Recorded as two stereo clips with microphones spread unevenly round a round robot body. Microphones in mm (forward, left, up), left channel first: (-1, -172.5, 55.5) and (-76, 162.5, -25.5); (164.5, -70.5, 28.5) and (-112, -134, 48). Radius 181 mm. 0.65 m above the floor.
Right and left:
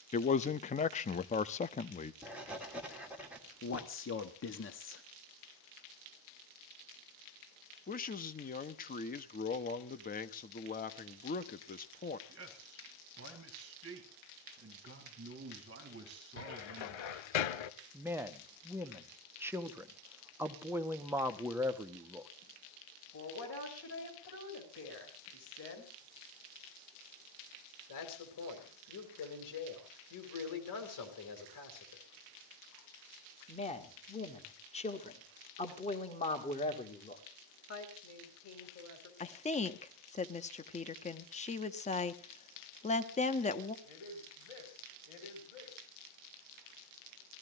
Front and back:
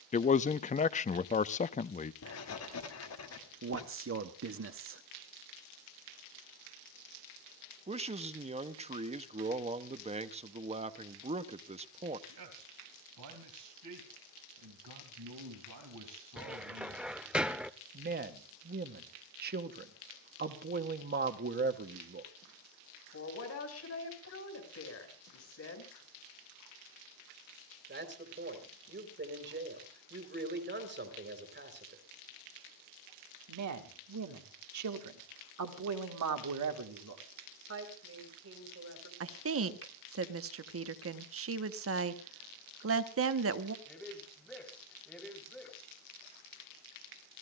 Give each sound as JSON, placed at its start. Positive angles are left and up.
{"t": 0.1, "sound": "a man speaking", "azimuth_deg": 0, "distance_m": 0.5}
{"t": 2.2, "sound": "writing", "azimuth_deg": 25, "distance_m": 2.0}
{"t": 3.6, "sound": "a man speaking", "azimuth_deg": -135, "distance_m": 1.1}
{"t": 7.9, "sound": "a man speaking", "azimuth_deg": -140, "distance_m": 0.9}
{"t": 12.3, "sound": "a man speaking", "azimuth_deg": 160, "distance_m": 2.5}
{"t": 16.4, "sound": "a cupboard door", "azimuth_deg": -80, "distance_m": 0.9}
{"t": 17.9, "sound": "a man speaking", "azimuth_deg": 160, "distance_m": 1.1}
{"t": 23.1, "sound": "a woman speaking", "azimuth_deg": -20, "distance_m": 6.0}
{"t": 27.9, "sound": "a man speaking", "azimuth_deg": -115, "distance_m": 4.0}
{"t": 33.5, "sound": "a man speaking", "azimuth_deg": -155, "distance_m": 1.9}
{"t": 37.7, "sound": "a woman speaking", "azimuth_deg": -130, "distance_m": 4.5}
{"t": 39.2, "sound": "a woman speaking", "azimuth_deg": -155, "distance_m": 1.3}
{"t": 43.9, "sound": "a man speaking", "azimuth_deg": -70, "distance_m": 4.0}